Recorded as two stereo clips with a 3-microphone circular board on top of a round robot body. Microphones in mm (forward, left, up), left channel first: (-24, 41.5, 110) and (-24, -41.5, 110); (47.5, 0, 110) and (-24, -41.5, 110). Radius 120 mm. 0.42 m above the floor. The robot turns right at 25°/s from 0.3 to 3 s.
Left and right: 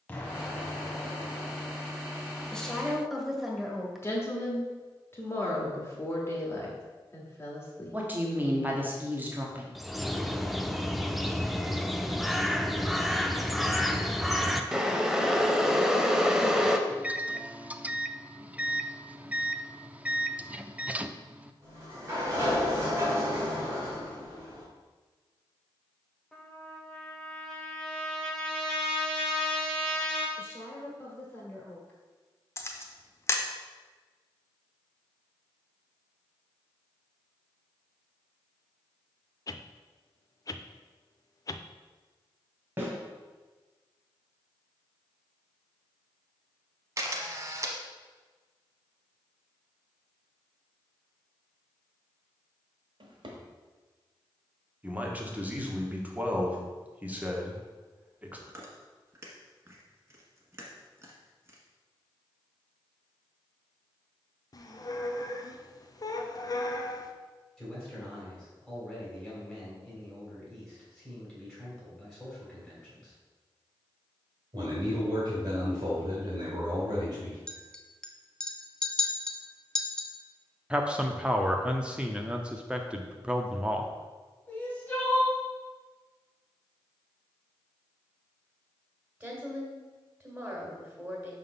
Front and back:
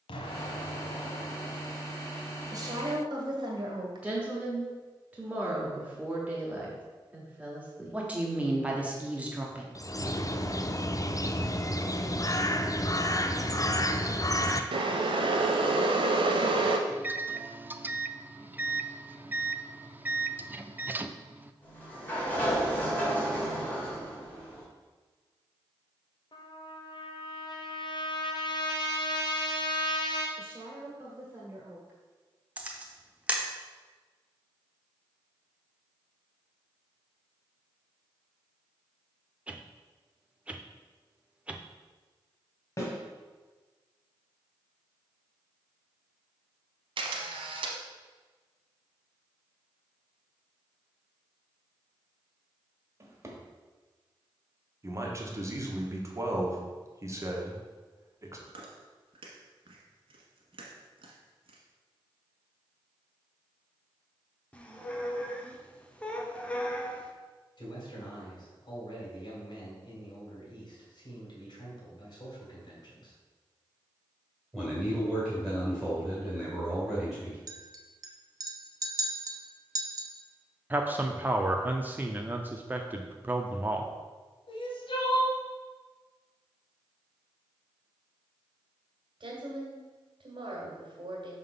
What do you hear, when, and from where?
0.1 s an explosion: 20° left, 0.9 m; by 2.4 s 70° left, 0.9 m
2.5 s a woman speaking: 170° left, 1.8 m; by 4.0 s 175° right, 1.8 m
4.0 s a woman speaking: 140° left, 1.5 m
7.9 s a woman speaking: 105° right, 1.3 m
9.8 s a bird: straight ahead, 0.6 m
14.7 s boiling: 175° right, 0.6 m
16.9 s a microwave: 135° right, 0.5 m
21.6 s a sliding door: 40° right, 2.5 m
26.3 s a trumpet: 5° left, 1.1 m
30.4 s a woman speaking: 145° left, 1.7 m
32.6 s a camera shutter: 140° left, 1.0 m
39.5 s a whoosh: 135° left, 0.5 m
42.8 s a snare drum: 25° right, 1.8 m
47.0 s a camera shutter: 145° right, 0.8 m
53.0 s a drawer: 95° right, 1.4 m
54.8 s a man speaking: 150° right, 1.5 m
58.5 s chewing: 150° right, 1.3 m
64.5 s a squeak: 100° left, 1.0 m
67.6 s a man speaking: straight ahead, 3 m
74.5 s a man speaking: 60° right, 2.5 m
77.5 s a clink: 170° left, 0.8 m
80.7 s a man speaking: 145° right, 0.8 m
84.5 s crying: 15° left, 1.2 m
89.2 s a woman speaking: 160° right, 2 m